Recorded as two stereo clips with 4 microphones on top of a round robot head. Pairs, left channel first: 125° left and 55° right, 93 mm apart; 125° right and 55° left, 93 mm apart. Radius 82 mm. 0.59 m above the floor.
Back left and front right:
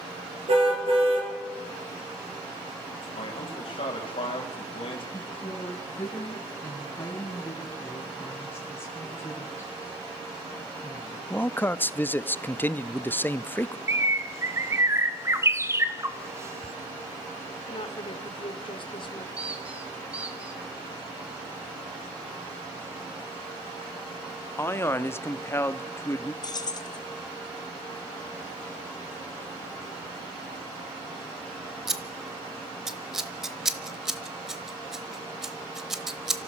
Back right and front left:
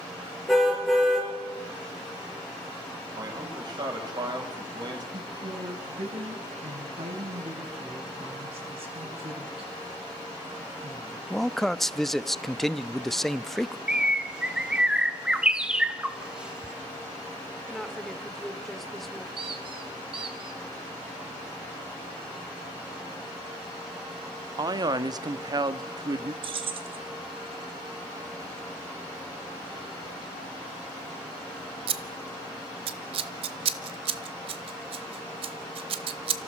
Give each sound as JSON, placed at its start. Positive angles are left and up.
{"t": 0.5, "sound": "a car horn", "azimuth_deg": -35, "distance_m": 6.0}
{"t": 3.1, "sound": "a man speaking", "azimuth_deg": 100, "distance_m": 4.5}
{"t": 5.1, "sound": "a woman speaking", "azimuth_deg": 60, "distance_m": 5.0}
{"t": 11.3, "sound": "a man speaking", "azimuth_deg": 155, "distance_m": 0.6}
{"t": 13.9, "sound": "a bird", "azimuth_deg": -20, "distance_m": 1.1}
{"t": 17.7, "sound": "a woman speaking", "azimuth_deg": 150, "distance_m": 1.5}
{"t": 19.4, "sound": "a squeak", "azimuth_deg": 20, "distance_m": 1.5}
{"t": 24.6, "sound": "a man speaking", "azimuth_deg": 70, "distance_m": 0.9}
{"t": 26.4, "sound": "keys jangling", "azimuth_deg": 80, "distance_m": 1.1}
{"t": 31.9, "sound": "scissors", "azimuth_deg": 30, "distance_m": 0.7}